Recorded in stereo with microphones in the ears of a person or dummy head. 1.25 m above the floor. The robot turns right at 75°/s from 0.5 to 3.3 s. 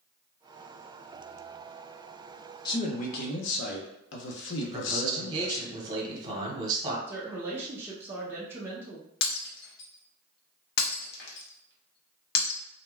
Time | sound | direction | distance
2.6 | a man speaking | 25° left | 0.7 m
4.6 | a man speaking | 25° right (ahead or behind) | 0.9 m
7.1 | a woman speaking | 15° right (ahead or behind) | 0.5 m
9.2 | breaking glass | 65° left (ahead or behind) | 0.8 m